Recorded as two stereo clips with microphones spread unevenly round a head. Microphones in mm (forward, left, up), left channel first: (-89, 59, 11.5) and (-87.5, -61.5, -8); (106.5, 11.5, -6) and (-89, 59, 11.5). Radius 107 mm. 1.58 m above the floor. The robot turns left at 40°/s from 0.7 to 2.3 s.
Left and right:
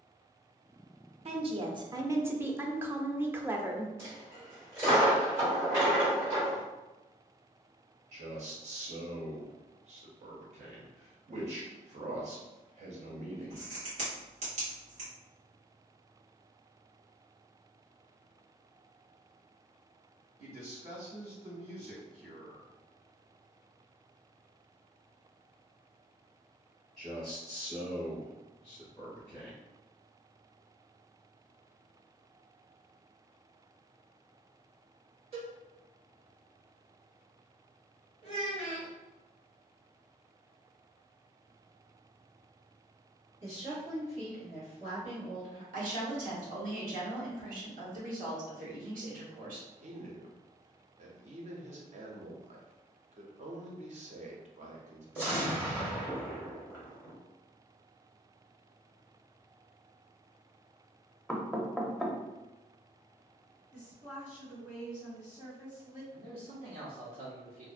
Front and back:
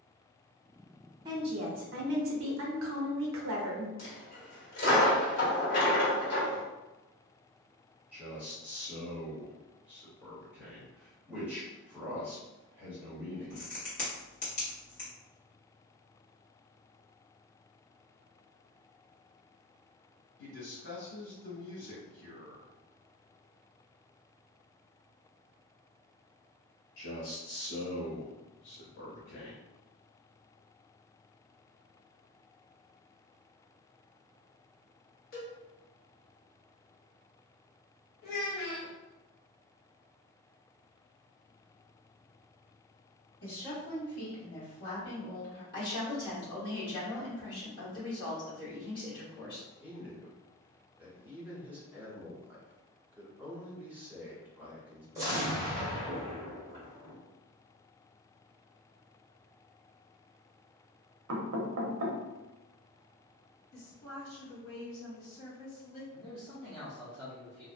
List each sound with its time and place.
1.2 s a woman speaking: 120° right, 0.6 m; by 3.9 s 160° right, 0.6 m
4.0 s a dropped coin: 20° right, 1.4 m
8.1 s a man speaking: 110° right, 0.9 m
13.5 s a crack: 65° right, 1.1 m
20.4 s a man speaking: 40° right, 1.7 m
27.0 s a man speaking: straight ahead, 0.7 m
35.3 s a cowbell: 50° right, 0.9 m
38.2 s a child speaking: 30° right, 1.3 m
43.4 s a woman speaking: 50° right, 1.2 m
45.7 s a woman speaking: 85° right, 1.0 m
49.8 s a man speaking: 110° right, 0.7 m
55.1 s an explosion: 170° right, 1.3 m
61.3 s knocking: 175° left, 0.6 m
63.7 s a woman speaking: 5° right, 0.9 m
66.1 s a man speaking: 95° right, 0.7 m